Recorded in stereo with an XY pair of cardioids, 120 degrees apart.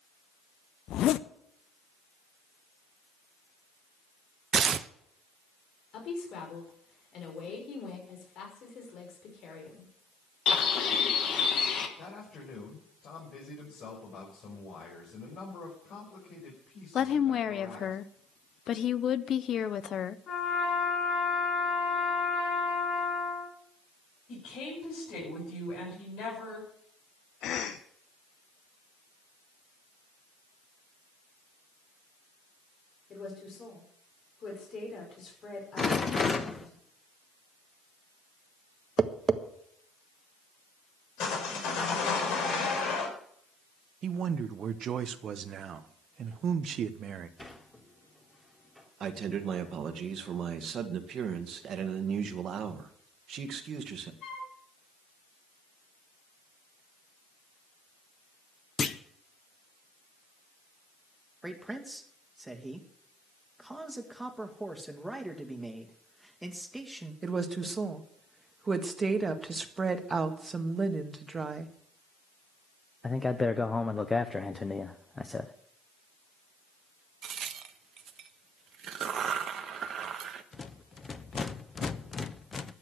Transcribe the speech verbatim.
Up he scrabbled, and away he went as fast as his legs could carry him. That afternoon, Tom busied himself about some wires and a number of complicated pieces. Let him weary of her, but he would be here with her. He came to stay with you, and he never... It was Toussaint, who had stayed up to spread out. He wondered where Joyce was now, and whom she had married. I tendered my apologies for my sudden appearance at an unusual hour. She excused herself. Great prince, said he, cause a copper horse and rider to be made, and station... It was Toussaint, who had stayed up to spread out some linen to dry. I think I'd better go home and look after Antonia, I said.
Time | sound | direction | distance
0.9 | a zipper | 65° left | 0.6 m
4.5 | tearing paper | 40° right | 0.7 m
5.9 | a woman speaking | 60° left | 5.5 m
10.5 | a bird | 55° left | 2.0 m
12.0 | a man speaking | 55° left | 6 m
16.9 | a woman speaking | 50° left | 0.9 m
20.3 | a trumpet | 45° left | 7.5 m
24.3 | a woman speaking | 60° left | 8.5 m
27.4 | a cough | 65° left | 0.9 m
33.1 | a woman speaking | 45° left | 5.5 m
35.8 | a rattle | 35° left | 1.2 m
39.0 | tapping | 30° right | 1.3 m
41.2 | sawing | 65° left | 5.5 m
44.0 | a man speaking | 50° right | 1.2 m
47.4 | a sliding door | 25° left | 3 m
49.0 | a man speaking | 50° right | 1.9 m
54.2 | a flute | 60° left | 7 m
58.8 | a clunk | 35° left | 0.8 m
61.4 | a man speaking | 10° right | 2.5 m
67.2 | a woman speaking | 30° right | 1.7 m
73.0 | a man speaking | 20° left | 0.8 m
77.2 | a crack | 50° right | 1.2 m
80.5 | a rattle | 30° left | 0.9 m